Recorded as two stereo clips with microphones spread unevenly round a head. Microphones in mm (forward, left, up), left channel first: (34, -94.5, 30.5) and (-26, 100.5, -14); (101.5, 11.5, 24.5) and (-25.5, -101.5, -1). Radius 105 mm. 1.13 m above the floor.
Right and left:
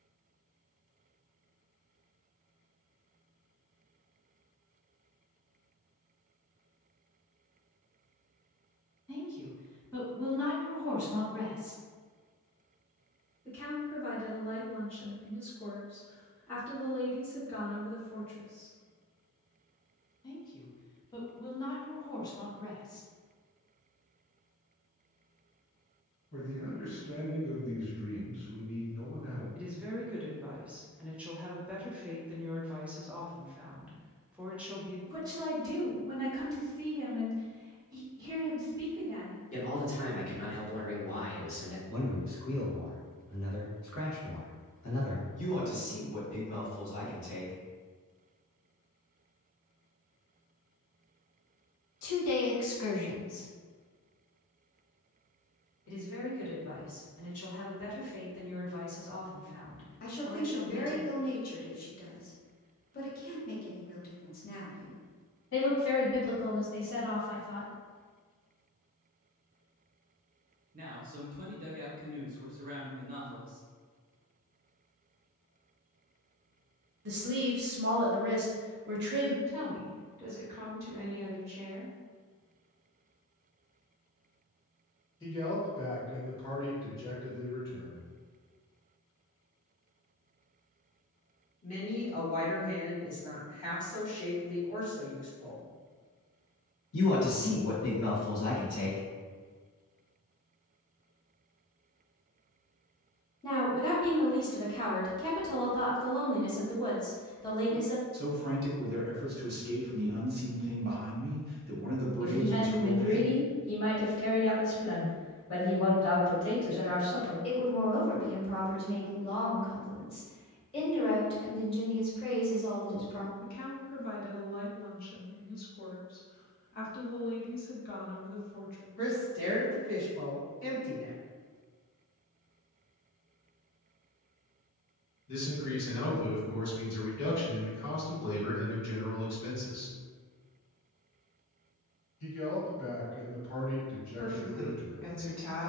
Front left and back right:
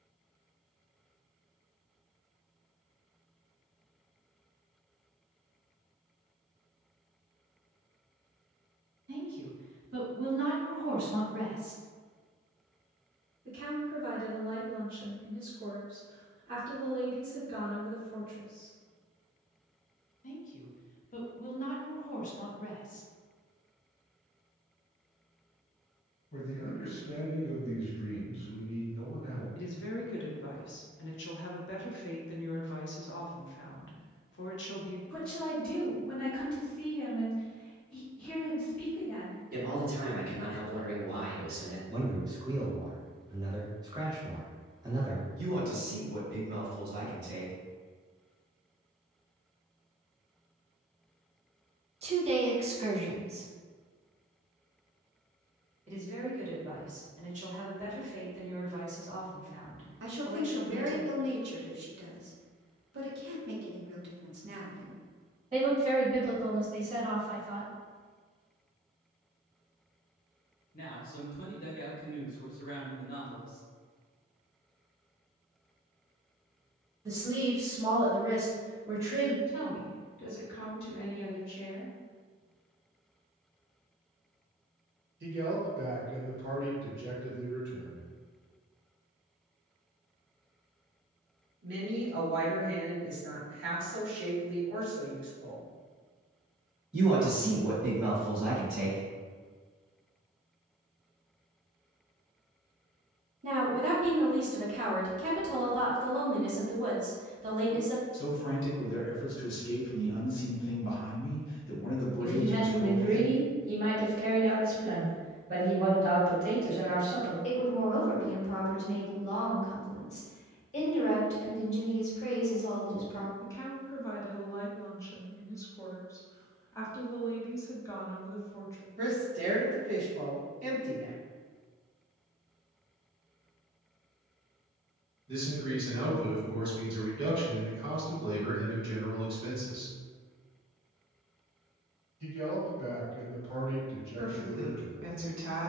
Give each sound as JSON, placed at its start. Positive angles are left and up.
{"t": 9.1, "sound": "a woman speaking", "azimuth_deg": -155, "distance_m": 1.5}
{"t": 13.4, "sound": "a woman speaking", "azimuth_deg": -165, "distance_m": 0.8}
{"t": 20.2, "sound": "a woman speaking", "azimuth_deg": 5, "distance_m": 0.6}
{"t": 26.3, "sound": "a man speaking", "azimuth_deg": -10, "distance_m": 1.2}
{"t": 29.6, "sound": "a woman speaking", "azimuth_deg": 25, "distance_m": 0.6}
{"t": 35.1, "sound": "a woman speaking", "azimuth_deg": 135, "distance_m": 0.7}
{"t": 39.5, "sound": "a man speaking", "azimuth_deg": -130, "distance_m": 1.3}
{"t": 41.9, "sound": "a man speaking", "azimuth_deg": -75, "distance_m": 1.1}
{"t": 45.4, "sound": "a man speaking", "azimuth_deg": -135, "distance_m": 1.3}
{"t": 52.0, "sound": "a woman speaking", "azimuth_deg": -90, "distance_m": 0.7}
{"t": 55.9, "sound": "a woman speaking", "azimuth_deg": -90, "distance_m": 1.4}
{"t": 60.0, "sound": "a woman speaking", "azimuth_deg": -125, "distance_m": 0.8}
{"t": 65.5, "sound": "a woman speaking", "azimuth_deg": -90, "distance_m": 1.5}
{"t": 70.7, "sound": "a man speaking", "azimuth_deg": 85, "distance_m": 0.7}
{"t": 77.0, "sound": "a woman speaking", "azimuth_deg": 145, "distance_m": 0.7}
{"t": 79.5, "sound": "a woman speaking", "azimuth_deg": 55, "distance_m": 0.8}
{"t": 85.2, "sound": "a man speaking", "azimuth_deg": -150, "distance_m": 1.3}
{"t": 91.6, "sound": "a woman speaking", "azimuth_deg": -130, "distance_m": 1.1}
{"t": 96.9, "sound": "a man speaking", "azimuth_deg": -55, "distance_m": 1.1}
{"t": 103.4, "sound": "a woman speaking", "azimuth_deg": -150, "distance_m": 0.8}
{"t": 108.1, "sound": "a man speaking", "azimuth_deg": 75, "distance_m": 0.7}
{"t": 112.2, "sound": "a woman speaking", "azimuth_deg": -100, "distance_m": 1.4}
{"t": 117.4, "sound": "a woman speaking", "azimuth_deg": -5, "distance_m": 1.1}
{"t": 123.4, "sound": "a woman speaking", "azimuth_deg": -35, "distance_m": 0.7}
{"t": 129.0, "sound": "a woman speaking", "azimuth_deg": -100, "distance_m": 1.5}
{"t": 135.3, "sound": "a man speaking", "azimuth_deg": -85, "distance_m": 1.5}
{"t": 142.2, "sound": "a man speaking", "azimuth_deg": -85, "distance_m": 1.3}
{"t": 144.2, "sound": "a woman speaking", "azimuth_deg": -160, "distance_m": 1.2}